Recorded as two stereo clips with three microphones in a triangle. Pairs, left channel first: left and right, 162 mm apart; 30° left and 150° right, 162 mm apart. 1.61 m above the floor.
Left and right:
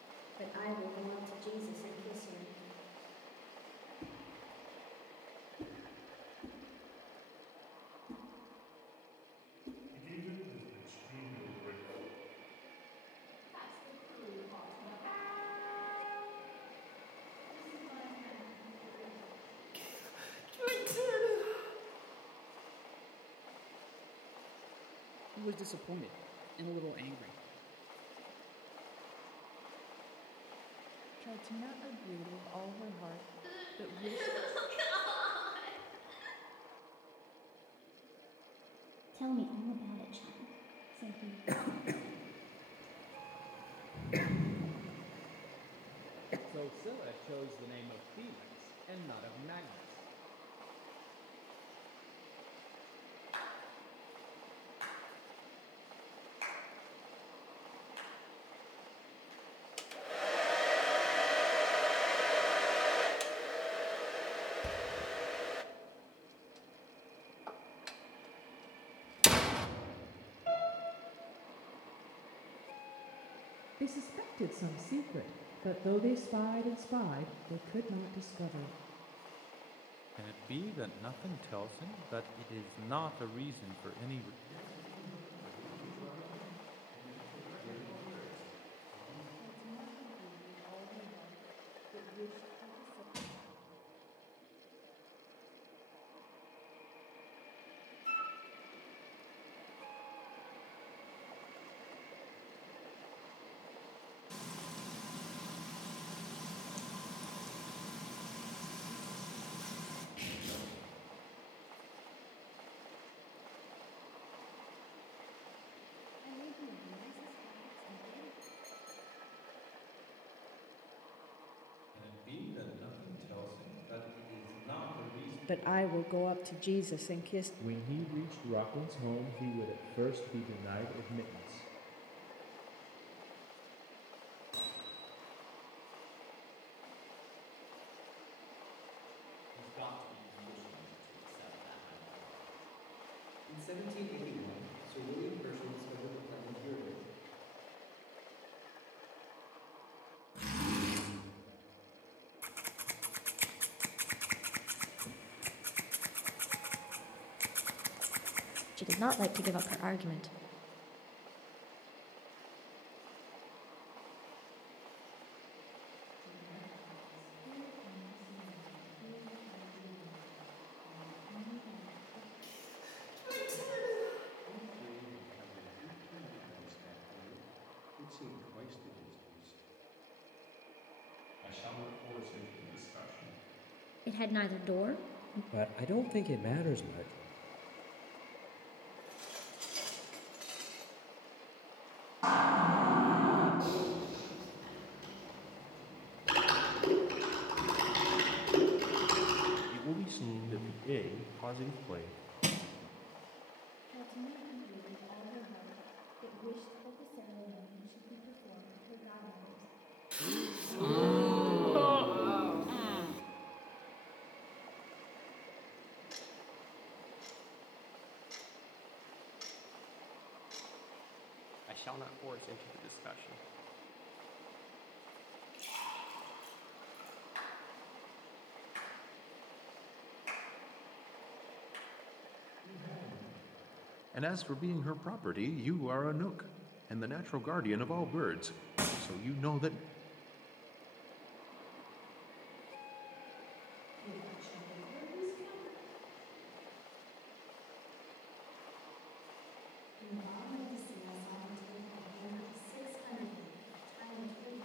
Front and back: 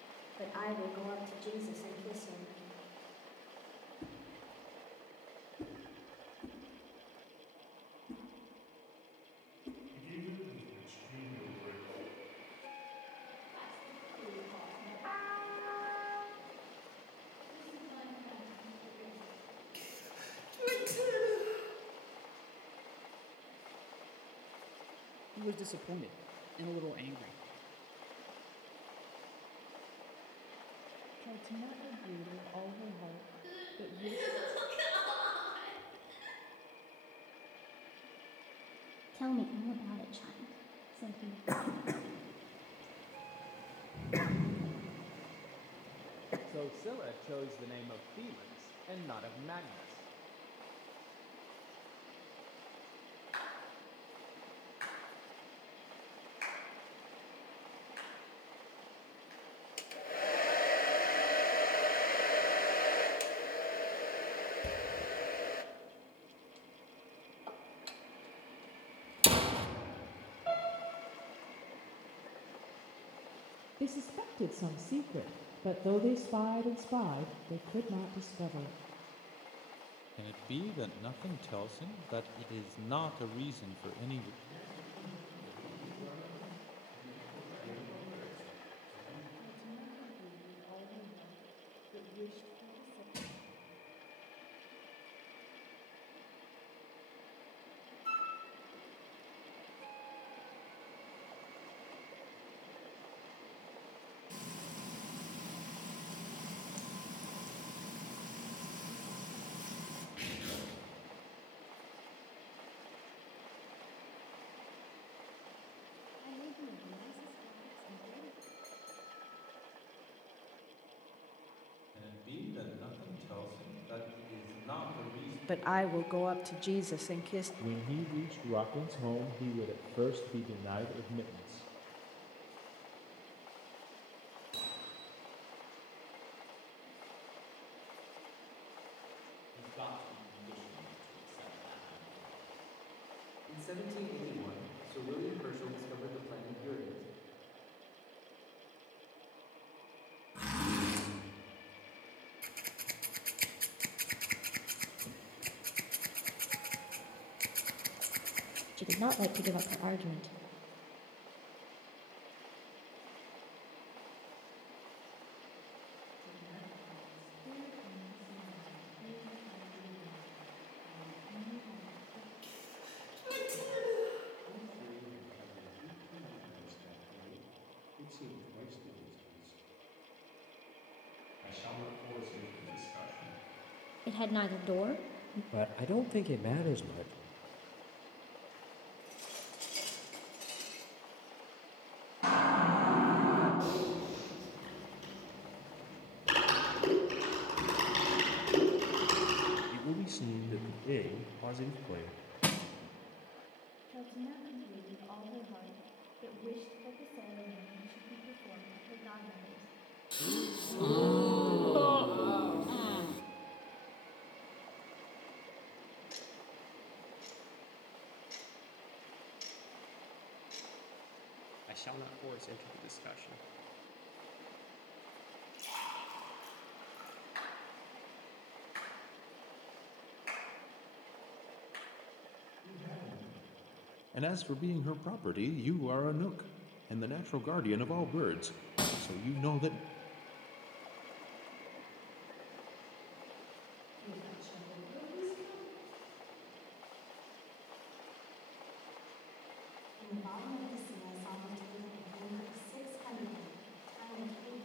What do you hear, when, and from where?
0.4 s a woman speaking: 105° left, 2.5 m; by 2.6 s 125° left, 4.5 m
4.0 s a whoosh: 45° right, 2.5 m
9.9 s a man speaking: 105° right, 6 m
11.8 s a whoosh: 170° left, 6.5 m
13.5 s a woman speaking: 165° left, 9 m
15.0 s a trumpet: 130° left, 3 m
17.5 s a woman speaking: 160° right, 7.5 m
19.7 s a sneeze: 170° right, 1.6 m
25.4 s a man speaking: 115° right, 0.6 m
31.2 s a woman speaking: 175° right, 0.9 m
33.4 s crying: 175° left, 4.5 m
39.1 s a woman speaking: 55° right, 1.0 m
41.5 s a cough: 100° left, 1.0 m
46.5 s a man speaking: 80° right, 0.8 m
53.3 s a clap: 140° right, 7.5 m
59.8 s a hair dryer: straight ahead, 1.0 m
64.6 s a door slam: 175° right, 1.0 m
70.5 s a piano: 130° left, 6 m
73.8 s a woman speaking: 95° right, 0.7 m
80.2 s a man speaking: 15° right, 0.6 m
84.4 s a man speaking: 165° right, 5.5 m
89.3 s a woman speaking: 15° left, 1.9 m
93.1 s crushing: 5° left, 3 m
98.0 s a flute: 110° right, 2.5 m
104.3 s frying: 175° left, 1.8 m
110.2 s tearing paper: 125° left, 10 m
116.2 s a woman speaking: 65° left, 1.2 m
118.4 s a clink: 140° left, 9 m
121.9 s a man speaking: 100° left, 4 m
125.5 s a woman speaking: 120° left, 0.7 m
127.6 s a man speaking: 95° right, 0.7 m
134.5 s hammering: 160° right, 4 m
139.6 s a man speaking: 110° right, 4.5 m
143.5 s a man speaking: 105° left, 4 m
150.3 s a zipper: 75° right, 3 m
152.4 s scissors: 165° right, 0.6 m
158.8 s a woman speaking: straight behind, 0.8 m
166.2 s a woman speaking: 110° left, 2.5 m
172.4 s a sneeze: 155° left, 4.5 m
174.5 s a man speaking: 175° right, 3 m
181.4 s a man speaking: 145° right, 9 m
184.1 s a woman speaking: 85° left, 0.5 m
185.5 s a man speaking: 65° left, 0.6 m
189.0 s dishes clattering: 5° right, 2.5 m
192.2 s a siren: 160° right, 4 m; by 193.5 s 145° right, 3.5 m
193.6 s typing on a keyboard: 110° right, 7.5 m
199.7 s a man speaking: 10° left, 1.0 m
202.4 s crushing: 50° right, 1.1 m
203.9 s a woman speaking: 130° left, 3 m
210.1 s a gasp: 10° right, 0.6 m
216.1 s ticking: straight ahead, 3.5 m
221.7 s a man speaking: 10° left, 1.0 m
225.5 s a splash: 145° left, 5 m
227.3 s a clap: 130° right, 8.5 m
232.6 s a man speaking: 120° right, 5.5 m
234.1 s a man speaking: 10° left, 0.6 m
238.8 s a gunshot: 20° right, 1.0 m
244.0 s a woman speaking: 140° right, 9 m
250.0 s a woman speaking: 100° left, 4.5 m